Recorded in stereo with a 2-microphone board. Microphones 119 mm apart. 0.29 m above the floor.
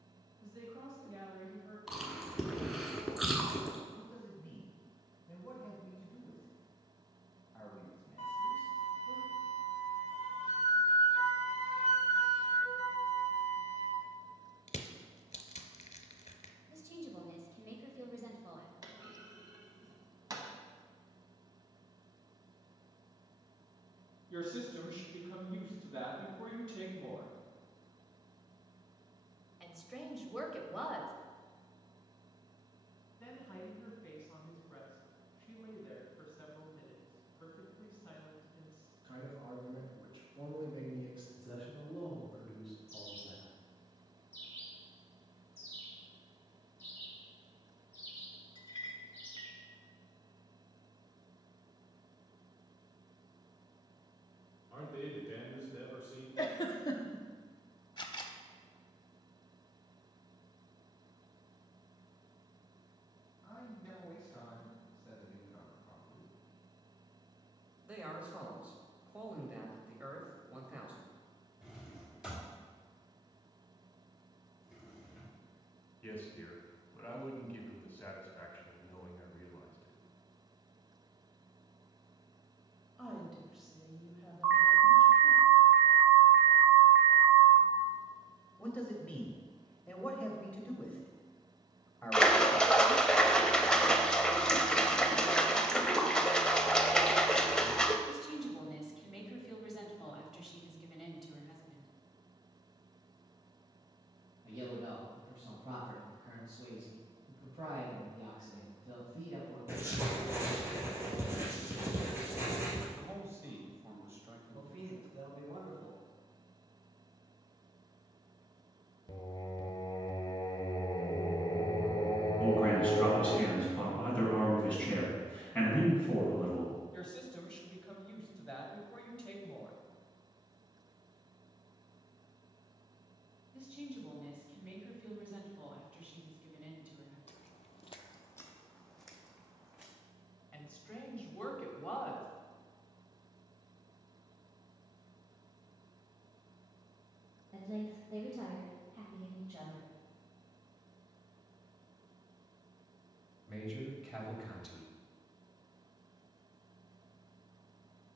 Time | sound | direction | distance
0.4 | a woman speaking | 40° right (ahead or behind) | 1.8 m
1.9 | chewing | centre (ahead or behind) | 1.0 m
3.9 | a man speaking | 15° left (ahead or behind) | 1.7 m
8.2 | a flute | 65° left (ahead or behind) | 0.8 m
14.7 | crushing | 80° left | 0.7 m
16.7 | a woman speaking | 25° right (ahead or behind) | 0.9 m
18.8 | a clunk | 35° right (ahead or behind) | 0.9 m
24.3 | a woman speaking | 45° right (ahead or behind) | 2.5 m
29.6 | a woman speaking | centre (ahead or behind) | 0.9 m
33.2 | a woman speaking | 15° left (ahead or behind) | 2.5 m
39.0 | a man speaking | 40° right (ahead or behind) | 2.5 m
41.4 | a man speaking | centre (ahead or behind) | 1.8 m
42.9 | a bird | 20° left (ahead or behind) | 1.3 m
48.5 | a clink | 40° left (ahead or behind) | 0.9 m
54.7 | a man speaking | 15° right (ahead or behind) | 3 m
56.4 | a giggle | 35° left (ahead or behind) | 0.7 m
58.0 | a camera shutter | 40° left (ahead or behind) | 0.5 m
63.4 | a man speaking | 10° left (ahead or behind) | 2.0 m
67.8 | a man speaking | 15° right (ahead or behind) | 1.0 m
71.6 | a drawer | 10° right (ahead or behind) | 3 m
76.0 | a man speaking | 15° left (ahead or behind) | 1.5 m
83.0 | a woman speaking | 5° right (ahead or behind) | 1.1 m
84.4 | an alarm | 10° right (ahead or behind) | 1.0 m
88.6 | a man speaking | 10° left (ahead or behind) | 1.2 m
92.1 | a splash | 10° left (ahead or behind) | 0.5 m
98.0 | a woman speaking | centre (ahead or behind) | 1.2 m
104.4 | a man speaking | 40° right (ahead or behind) | 2 m
109.7 | writing | 20° right (ahead or behind) | 1.7 m
113.0 | a man speaking | 20° right (ahead or behind) | 1.2 m
114.5 | a man speaking | 55° right (ahead or behind) | 1.8 m
119.1 | singing | 40° left (ahead or behind) | 0.9 m
122.4 | a man speaking | 10° left (ahead or behind) | 2.5 m
126.9 | a woman speaking | 10° left (ahead or behind) | 1.5 m
133.5 | a woman speaking | 15° right (ahead or behind) | 1.7 m
137.3 | footsteps | 70° left (ahead or behind) | 0.6 m
140.5 | a woman speaking | 10° left (ahead or behind) | 1.2 m
147.5 | a woman speaking | 30° right (ahead or behind) | 1.1 m
153.5 | a man speaking | centre (ahead or behind) | 1.7 m